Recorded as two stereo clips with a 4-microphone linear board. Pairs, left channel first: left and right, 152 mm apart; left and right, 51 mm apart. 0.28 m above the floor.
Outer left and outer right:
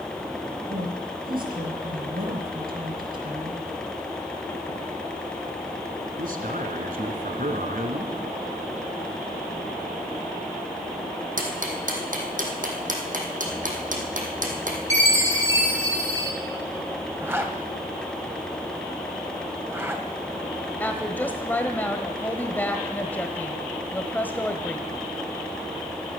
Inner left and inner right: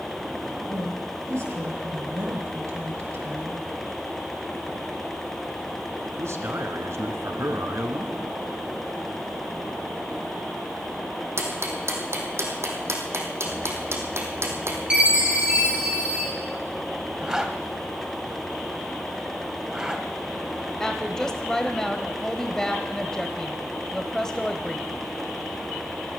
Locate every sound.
0.7 s a woman speaking: 75° right (ahead or behind), 6 m
6.2 s a man speaking: 70° right (ahead or behind), 2.5 m
11.4 s ticking: 60° right (ahead or behind), 3 m
14.9 s a chime: 20° right (ahead or behind), 4 m
17.2 s a zipper: 15° right (ahead or behind), 1.9 m
20.8 s a woman speaking: 10° left (ahead or behind), 1.3 m